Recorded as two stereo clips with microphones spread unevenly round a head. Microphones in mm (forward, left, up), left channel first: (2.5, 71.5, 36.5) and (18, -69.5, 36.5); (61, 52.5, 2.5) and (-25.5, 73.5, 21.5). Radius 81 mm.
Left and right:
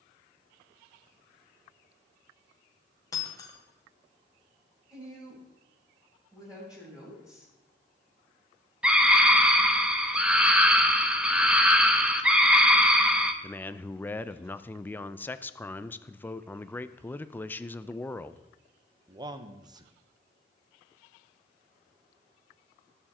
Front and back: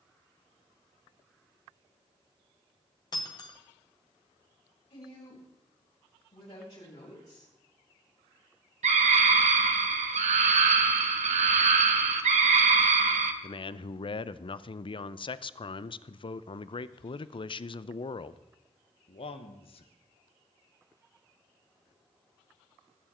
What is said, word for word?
Can you, without your notes? The man who read of nothing beyond sex crimes could vote on the great political issues of the world. Wands.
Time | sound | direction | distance
3.1 | breaking glass | 30° left | 1.7 m
4.9 | a woman speaking | 5° left | 7 m
8.8 | a scream | 170° right | 1.3 m
13.4 | a man speaking | 20° left | 0.6 m
19.1 | a man speaking | 20° right | 1.1 m